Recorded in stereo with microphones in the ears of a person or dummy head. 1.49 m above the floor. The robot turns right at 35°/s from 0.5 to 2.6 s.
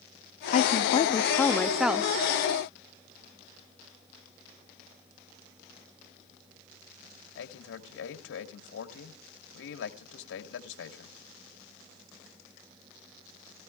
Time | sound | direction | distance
0.5 | a woman speaking | 140° left | 0.6 m
7.3 | a man speaking | 80° left | 3 m